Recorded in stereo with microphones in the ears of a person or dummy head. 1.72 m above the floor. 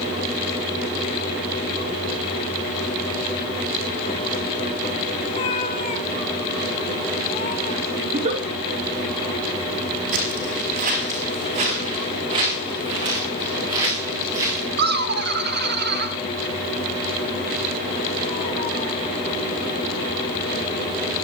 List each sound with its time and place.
5.2 s a cat meowing: 25° left (ahead or behind), 1.3 m; by 7.9 s 45° left (ahead or behind), 2.5 m
8.1 s a giggle: 40° right (ahead or behind), 3.5 m
10.1 s footsteps: 45° right (ahead or behind), 6.5 m; by 14.7 s 15° right (ahead or behind), 11 m
14.8 s laughter: 55° right (ahead or behind), 1.7 m